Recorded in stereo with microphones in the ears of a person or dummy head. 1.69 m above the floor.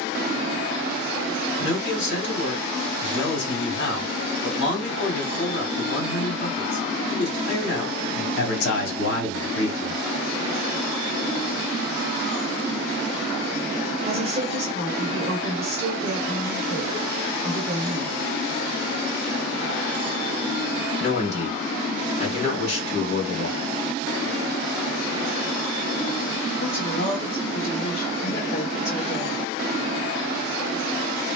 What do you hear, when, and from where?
1.6 s a man speaking: 55° left (ahead or behind), 1.8 m
8.4 s a man speaking: 75° left (ahead or behind), 1.6 m
14.1 s a woman speaking: 25° right (ahead or behind), 1.0 m
21.0 s a man speaking: 35° left (ahead or behind), 1.3 m
26.6 s a woman speaking: 40° left (ahead or behind), 0.8 m